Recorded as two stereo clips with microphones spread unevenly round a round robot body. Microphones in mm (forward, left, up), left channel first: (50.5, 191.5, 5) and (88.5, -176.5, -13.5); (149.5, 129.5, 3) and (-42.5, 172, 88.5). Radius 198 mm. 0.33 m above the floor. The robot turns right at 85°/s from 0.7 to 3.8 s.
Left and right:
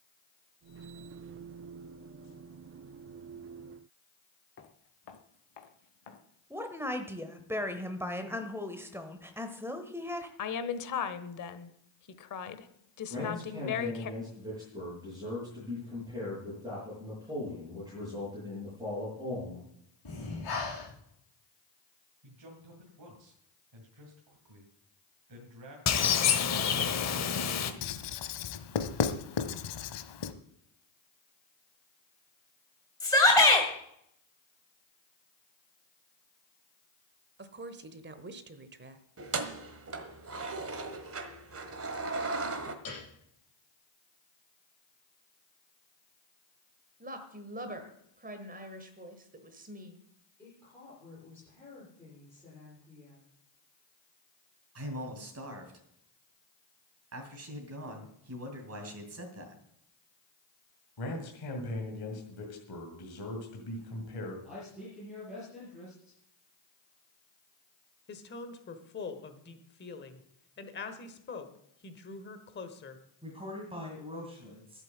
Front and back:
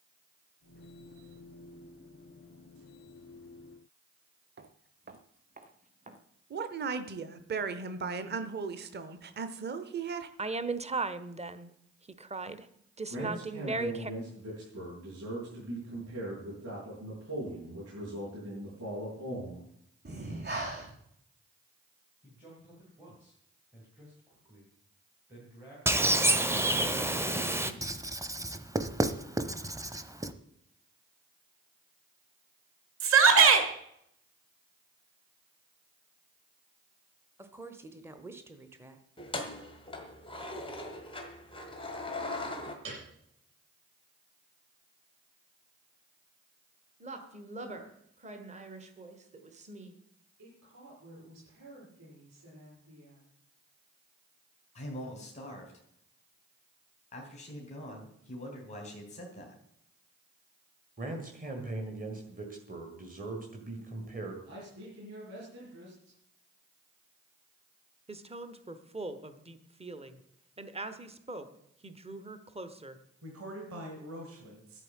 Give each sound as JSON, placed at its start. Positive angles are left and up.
{"t": 4.6, "sound": "footsteps", "azimuth_deg": 160, "distance_m": 1.1}
{"t": 6.5, "sound": "a woman speaking", "azimuth_deg": -160, "distance_m": 0.9}
{"t": 10.4, "sound": "a woman speaking", "azimuth_deg": 90, "distance_m": 1.1}
{"t": 13.1, "sound": "a man speaking", "azimuth_deg": -165, "distance_m": 7.0}
{"t": 20.1, "sound": "breathing", "azimuth_deg": 135, "distance_m": 5.0}
{"t": 22.2, "sound": "a man speaking", "azimuth_deg": -95, "distance_m": 2.0}
{"t": 25.9, "sound": "a bird", "azimuth_deg": 70, "distance_m": 1.3}
{"t": 27.8, "sound": "writing", "azimuth_deg": 85, "distance_m": 1.1}
{"t": 33.0, "sound": "a shout", "azimuth_deg": 175, "distance_m": 2.0}
{"t": 37.4, "sound": "a woman speaking", "azimuth_deg": -80, "distance_m": 0.9}
{"t": 39.2, "sound": "keys jangling", "azimuth_deg": -45, "distance_m": 1.4}
{"t": 42.9, "sound": "a piano", "azimuth_deg": 160, "distance_m": 7.5}
{"t": 47.0, "sound": "a woman speaking", "azimuth_deg": -120, "distance_m": 1.5}
{"t": 50.4, "sound": "a woman speaking", "azimuth_deg": 180, "distance_m": 7.5}
{"t": 54.8, "sound": "a man speaking", "azimuth_deg": -40, "distance_m": 2.5}
{"t": 61.0, "sound": "a man speaking", "azimuth_deg": 110, "distance_m": 2.5}
{"t": 64.4, "sound": "a man speaking", "azimuth_deg": -170, "distance_m": 6.0}
{"t": 68.1, "sound": "a woman speaking", "azimuth_deg": 90, "distance_m": 1.4}
{"t": 73.2, "sound": "a man speaking", "azimuth_deg": -160, "distance_m": 2.5}